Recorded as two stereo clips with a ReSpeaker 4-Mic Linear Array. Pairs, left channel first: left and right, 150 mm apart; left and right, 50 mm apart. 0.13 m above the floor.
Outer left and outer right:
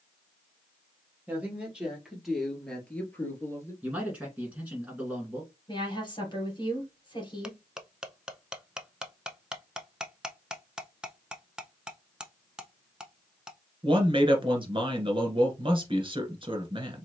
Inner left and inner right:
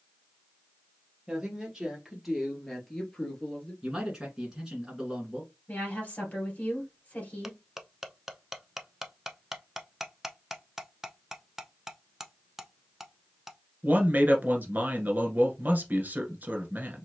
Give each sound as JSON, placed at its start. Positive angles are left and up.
{"t": 1.3, "sound": "a woman speaking", "side_deg": -10, "distance_m": 3.0}
{"t": 3.8, "sound": "a man speaking", "side_deg": -10, "distance_m": 1.7}
{"t": 5.7, "sound": "a woman speaking", "side_deg": 35, "distance_m": 3.0}
{"t": 7.4, "sound": "cutlery clinking", "side_deg": -5, "distance_m": 0.6}
{"t": 13.8, "sound": "a man speaking", "side_deg": -35, "distance_m": 1.4}